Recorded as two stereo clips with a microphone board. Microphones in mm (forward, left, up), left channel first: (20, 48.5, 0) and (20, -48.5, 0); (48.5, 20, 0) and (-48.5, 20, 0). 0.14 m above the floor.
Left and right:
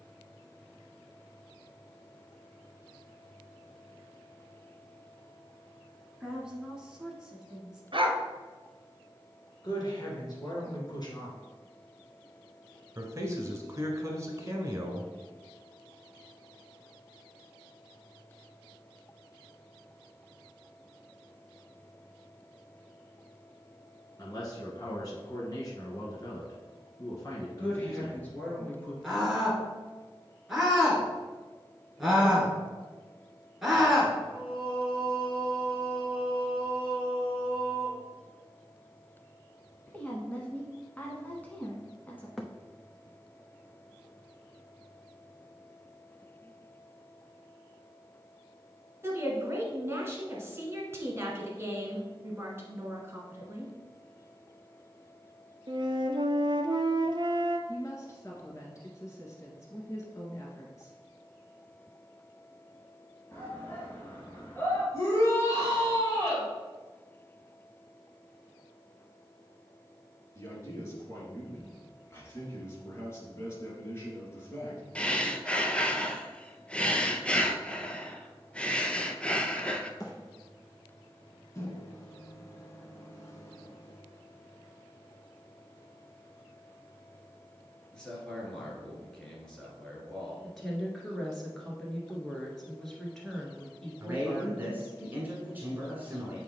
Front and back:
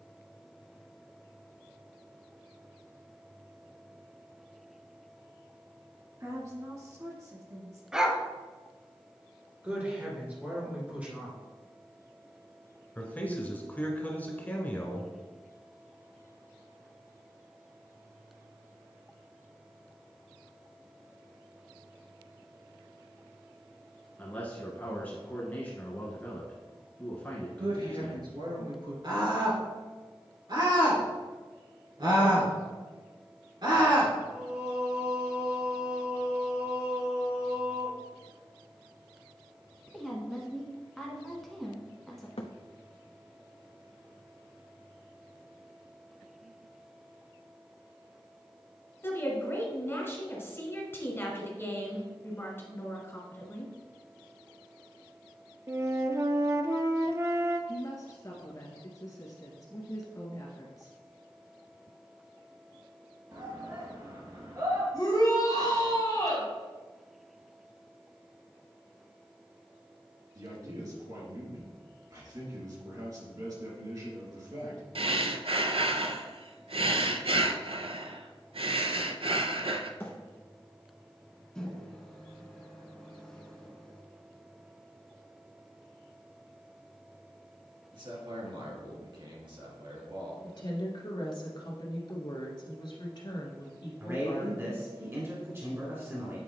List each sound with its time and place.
6.2 s a woman speaking: 170° right, 1.3 m
7.9 s a dog barking: 100° right, 1.0 m
9.6 s a woman speaking: 110° left, 2 m
12.9 s a man speaking: 60° right, 1.2 m
24.2 s a man speaking: 65° left, 1.4 m
27.6 s a woman speaking: 160° left, 2.5 m
29.0 s a scream: straight behind, 2.5 m
34.3 s singing: 105° left, 1.6 m
39.9 s a woman speaking: 80° left, 1.0 m
42.4 s a thud: straight ahead, 0.9 m
49.0 s a woman speaking: 45° right, 1.5 m
55.7 s a flute: 120° right, 0.6 m
57.7 s a woman speaking: 40° left, 1.9 m
63.3 s a shout: 150° left, 2.5 m
64.9 s a shout: 35° left, 2.5 m
70.3 s a man speaking: 140° left, 2.5 m
75.0 s breathing: 165° left, 0.6 m
80.0 s a bird: 55° left, 1.6 m
81.5 s a microwave: 75° left, 1.0 m
87.9 s a man speaking: 170° left, 2 m
90.4 s a woman speaking: 5° left, 1.7 m
94.0 s a man speaking: 145° right, 1.4 m